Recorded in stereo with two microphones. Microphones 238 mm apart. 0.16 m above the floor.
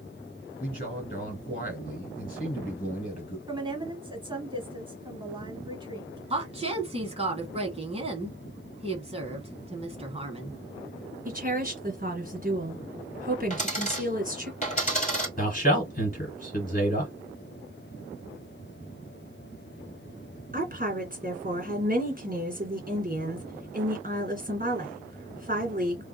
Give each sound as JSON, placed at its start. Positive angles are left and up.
{"t": 0.6, "sound": "a man speaking", "side_deg": 35, "distance_m": 1.9}
{"t": 3.5, "sound": "a woman speaking", "side_deg": -20, "distance_m": 1.8}
{"t": 6.3, "sound": "a woman speaking", "side_deg": -25, "distance_m": 1.2}
{"t": 11.2, "sound": "a woman speaking", "side_deg": -35, "distance_m": 2.0}
{"t": 13.5, "sound": "a dropped coin", "side_deg": 30, "distance_m": 1.4}
{"t": 15.4, "sound": "a man speaking", "side_deg": 35, "distance_m": 1.8}
{"t": 20.5, "sound": "a woman speaking", "side_deg": -35, "distance_m": 2.0}